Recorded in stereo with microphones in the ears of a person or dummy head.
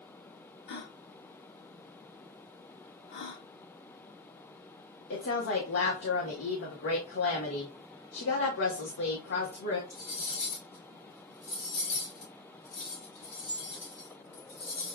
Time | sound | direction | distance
0.7 | a gasp | 60° left (ahead or behind) | 0.9 m
5.1 | a woman speaking | 75° left (ahead or behind) | 1.2 m
9.9 | cutlery clinking | 65° left (ahead or behind) | 1.7 m